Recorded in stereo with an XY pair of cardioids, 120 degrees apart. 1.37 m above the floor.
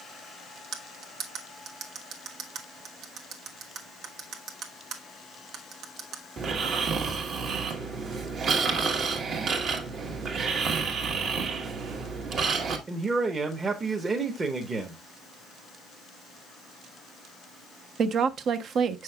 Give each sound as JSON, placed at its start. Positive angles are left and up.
{"t": 0.7, "sound": "cutlery clinking", "azimuth_deg": -70, "distance_m": 1.3}
{"t": 6.4, "sound": "snoring", "azimuth_deg": -50, "distance_m": 1.6}
{"t": 12.9, "sound": "a man speaking", "azimuth_deg": -30, "distance_m": 1.2}
{"t": 18.0, "sound": "a woman speaking", "azimuth_deg": -50, "distance_m": 0.9}